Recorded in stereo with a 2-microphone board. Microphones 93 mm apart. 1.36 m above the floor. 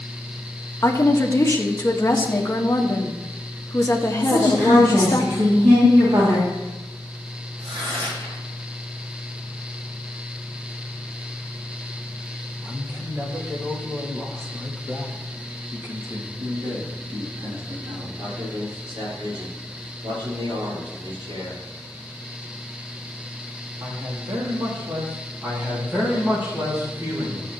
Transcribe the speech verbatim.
I can introduce you to a dressmaker in London, who is at the head Such of a large contrast between him and your brother. One can never get over a loss like that, he continued. You did, you penitent now. Doctor Lynch sat rigid, watching the arms of his chair. I had very much less, I had very much less feeling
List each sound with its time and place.
0.8 s a woman speaking: 30° left (ahead or behind), 1.3 m
4.2 s a woman speaking: 90° right, 2 m
7.6 s tearing paper: 75° right (ahead or behind), 3.5 m
12.6 s a man speaking: 25° right (ahead or behind), 1.7 m
16.4 s a man speaking: 75° right (ahead or behind), 2.5 m
18.2 s a man speaking: 70° right (ahead or behind), 4 m
23.8 s a man speaking: 55° right (ahead or behind), 1.3 m
25.4 s a man speaking: 25° right (ahead or behind), 4.5 m